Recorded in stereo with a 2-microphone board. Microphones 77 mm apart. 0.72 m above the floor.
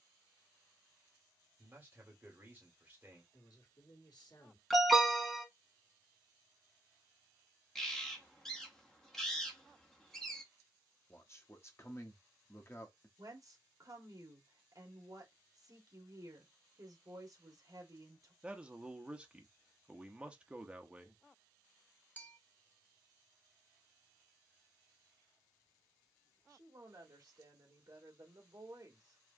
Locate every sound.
1.6 s a man speaking: 25° right (ahead or behind), 2 m
3.3 s a man speaking: 60° left (ahead or behind), 2 m
4.7 s an alarm: centre (ahead or behind), 1.2 m
7.8 s a bird: 5° left (ahead or behind), 1.3 m
11.1 s a man speaking: 35° left (ahead or behind), 1.1 m
13.2 s a woman speaking: 50° right (ahead or behind), 2 m
18.4 s a man speaking: 15° right (ahead or behind), 0.9 m
22.2 s a bell: 25° left (ahead or behind), 0.9 m
26.5 s a woman speaking: 45° right (ahead or behind), 2.5 m